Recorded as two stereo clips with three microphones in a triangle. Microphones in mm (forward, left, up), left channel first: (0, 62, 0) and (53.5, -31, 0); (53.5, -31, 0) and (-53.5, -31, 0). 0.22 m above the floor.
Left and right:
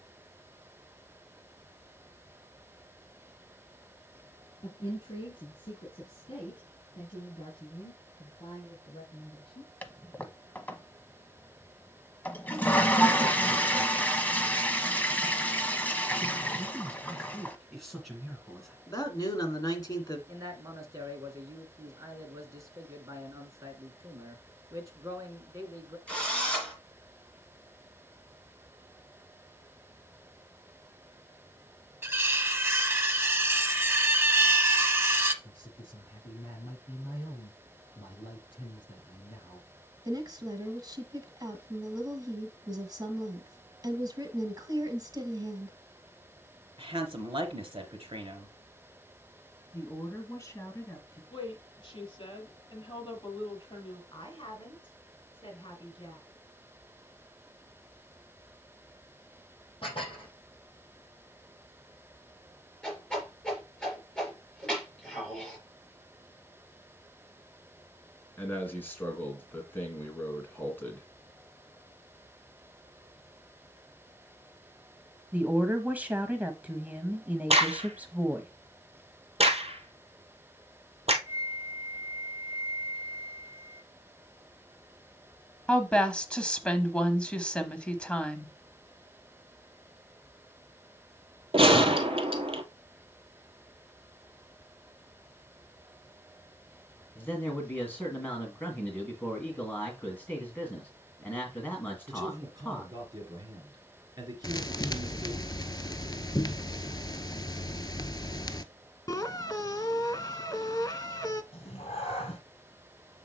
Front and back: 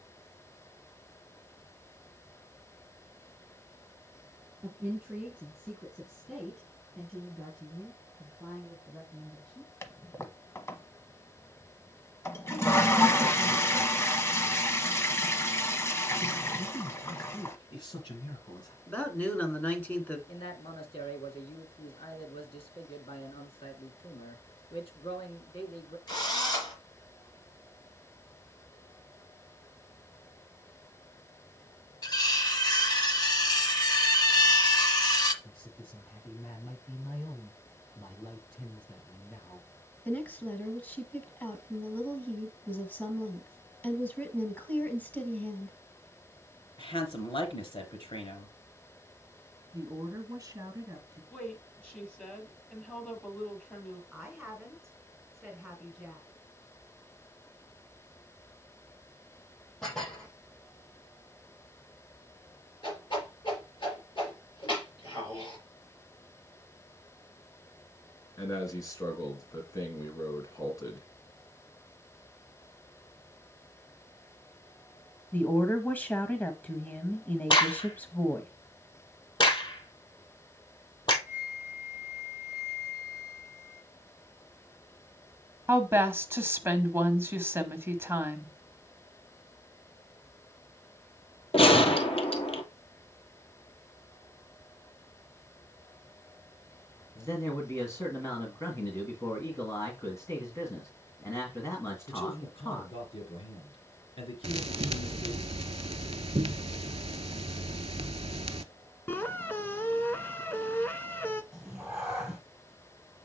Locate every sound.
4.6 s a woman speaking: 105° left, 2 m; by 9.7 s 80° left, 4.5 m
9.8 s a toilet flushing: 50° left, 0.9 m
16.6 s a man speaking: 30° left, 2 m
18.9 s a man speaking: 70° left, 2 m
20.3 s a man speaking: 5° right, 2.5 m
26.1 s a drill: 40° left, 2.5 m
32.0 s cutlery clinking: 5° right, 0.8 m
35.4 s a man speaking: 80° left, 5 m
40.0 s a woman speaking: 60° right, 1.7 m
46.8 s a woman speaking: 25° right, 2.5 m
49.7 s a woman speaking: 150° left, 1.6 m
51.3 s a woman speaking: 80° left, 5 m
54.1 s a woman speaking: 90° left, 2 m
59.8 s dishes clattering: 85° left, 5.5 m
62.8 s a whoosh: 40° left, 4 m
68.4 s a man speaking: 50° left, 1.8 m
75.3 s a woman speaking: 25° right, 1.0 m
77.5 s a crack: 40° right, 1.5 m
81.2 s a flute: 85° left, 3 m
85.7 s a woman speaking: straight behind, 1.0 m
91.5 s a gunshot: 30° right, 1.3 m
97.2 s a man speaking: 55° left, 2 m
102.1 s a man speaking: 15° right, 3 m
104.4 s a thud: 165° left, 0.5 m
109.1 s a squeak: 65° left, 0.6 m
111.5 s a cat meowing: 95° left, 2 m